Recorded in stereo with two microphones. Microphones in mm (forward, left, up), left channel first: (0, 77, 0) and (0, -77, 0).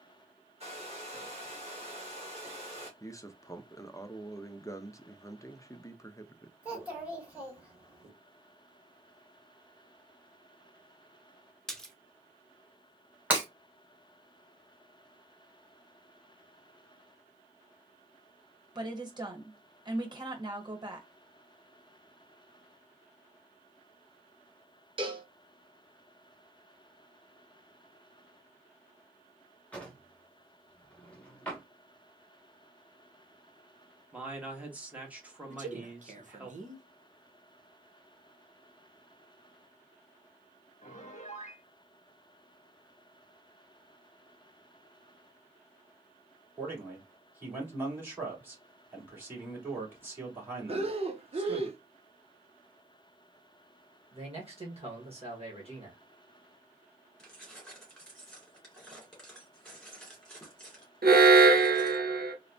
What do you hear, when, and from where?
0.6 s a hair dryer: 45° right (ahead or behind), 1.5 m
3.0 s a man speaking: 20° left (ahead or behind), 0.6 m
6.6 s a child speaking: 10° right (ahead or behind), 2 m
11.7 s a splash: 5° left (ahead or behind), 0.8 m
13.3 s breaking glass: 10° right (ahead or behind), 1.9 m
18.8 s a woman speaking: 30° right (ahead or behind), 1.1 m
25.0 s a cowbell: 35° right (ahead or behind), 0.8 m
29.7 s a drawer: 10° left (ahead or behind), 1.4 m
34.1 s a man speaking: 10° right (ahead or behind), 1.3 m
35.5 s a man speaking: 55° right (ahead or behind), 0.9 m
40.8 s a piano: 55° left (ahead or behind), 0.8 m
46.6 s a man speaking: 15° right (ahead or behind), 2.5 m
50.7 s breathing: 40° right (ahead or behind), 0.6 m
54.1 s a man speaking: 40° right (ahead or behind), 1.3 m
57.2 s keys jangling: 5° left (ahead or behind), 2 m
61.0 s an alarm: 85° right, 0.8 m